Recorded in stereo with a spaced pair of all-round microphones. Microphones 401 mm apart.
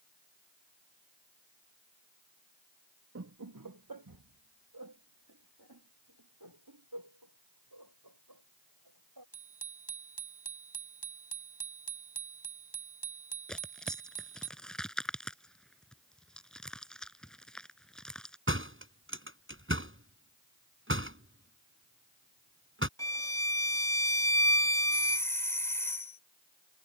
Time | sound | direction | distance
3.1 | laughter | 35° right (ahead or behind) | ?
9.3 | a bicycle bell | 70° left (ahead or behind) | ?
13.5 | tearing paper | centre (ahead or behind) | ?
18.5 | a door slam | 30° right (ahead or behind) | ?
23.0 | a violin | 10° left (ahead or behind) | ?
24.9 | a doorbell | 5° left (ahead or behind) | ?